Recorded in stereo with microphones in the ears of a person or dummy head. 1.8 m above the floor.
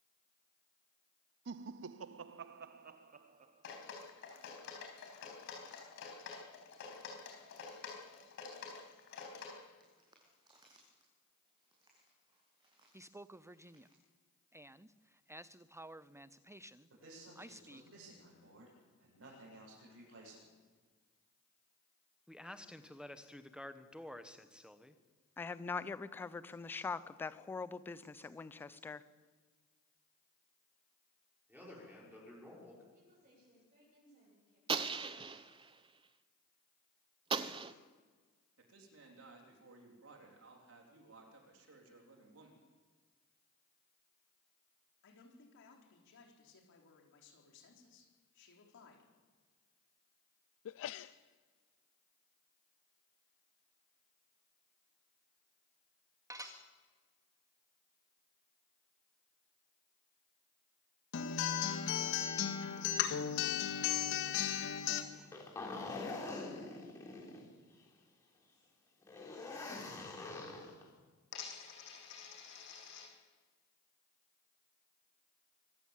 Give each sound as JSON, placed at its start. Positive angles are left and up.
{"t": 1.4, "sound": "laughter", "side_deg": -60, "distance_m": 0.8}
{"t": 3.6, "sound": "dripping", "side_deg": 65, "distance_m": 4.0}
{"t": 9.8, "sound": "footsteps", "side_deg": -25, "distance_m": 4.5}
{"t": 12.9, "sound": "a man speaking", "side_deg": -10, "distance_m": 0.6}
{"t": 16.9, "sound": "a man speaking", "side_deg": -80, "distance_m": 8.0}
{"t": 22.3, "sound": "a man speaking", "side_deg": 0, "distance_m": 1.2}
{"t": 25.4, "sound": "a woman speaking", "side_deg": 15, "distance_m": 0.7}
{"t": 31.5, "sound": "a man speaking", "side_deg": -15, "distance_m": 6.0}
{"t": 32.9, "sound": "a woman speaking", "side_deg": -45, "distance_m": 8.5}
{"t": 34.7, "sound": "a gunshot", "side_deg": -30, "distance_m": 0.9}
{"t": 38.6, "sound": "a man speaking", "side_deg": -75, "distance_m": 4.0}
{"t": 45.0, "sound": "a man speaking", "side_deg": 75, "distance_m": 4.0}
{"t": 50.6, "sound": "a sneeze", "side_deg": 70, "distance_m": 0.5}
{"t": 56.3, "sound": "dishes clattering", "side_deg": -15, "distance_m": 2.0}
{"t": 61.1, "sound": "a guitar", "side_deg": 65, "distance_m": 1.8}
{"t": 65.1, "sound": "a zipper", "side_deg": 25, "distance_m": 4.0}
{"t": 71.3, "sound": "a dropped coin", "side_deg": 70, "distance_m": 5.5}